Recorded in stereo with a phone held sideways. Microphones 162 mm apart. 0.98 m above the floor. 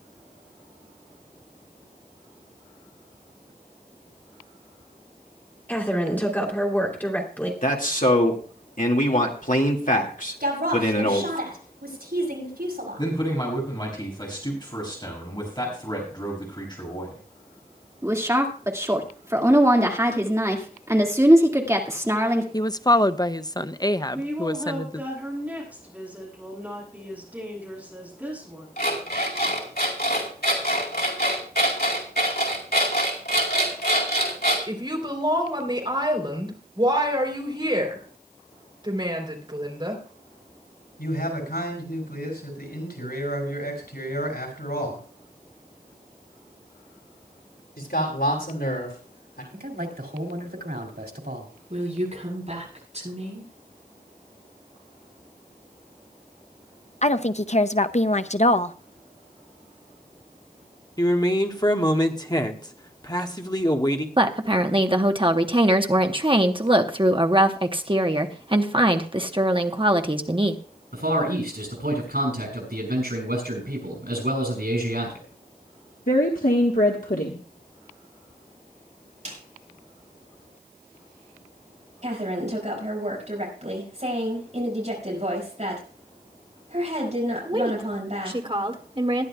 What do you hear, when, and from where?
5.7 s a woman speaking: 10° left (ahead or behind), 3 m
7.6 s a man speaking: 55° left (ahead or behind), 2 m
10.4 s a woman speaking: 75° right (ahead or behind), 6.5 m
13.0 s a man speaking: 30° left (ahead or behind), 6.5 m
18.0 s a woman speaking: 20° right (ahead or behind), 2 m
22.5 s a woman speaking: 25° left (ahead or behind), 0.5 m
24.1 s a woman speaking: 10° right (ahead or behind), 7.5 m
28.8 s an alarm clock: 85° left, 4 m
34.7 s a woman speaking: 30° right (ahead or behind), 3.5 m
41.0 s a man speaking: 80° left, 6 m
47.8 s a man speaking: 85° left, 6.5 m
49.5 s a man speaking: 75° right (ahead or behind), 2.5 m
51.7 s a woman speaking: 45° right (ahead or behind), 8.5 m
57.0 s a woman speaking: 45° left (ahead or behind), 0.6 m
61.0 s a man speaking: 25° left (ahead or behind), 1.3 m
64.2 s a woman speaking: 30° right (ahead or behind), 0.9 m
70.9 s a man speaking: 85° right, 6 m
76.1 s a woman speaking: 60° left (ahead or behind), 1.3 m
79.2 s a snare drum: 50° right (ahead or behind), 5 m
82.0 s a woman speaking: 45° right (ahead or behind), 6 m
87.5 s a woman speaking: 35° right (ahead or behind), 1.7 m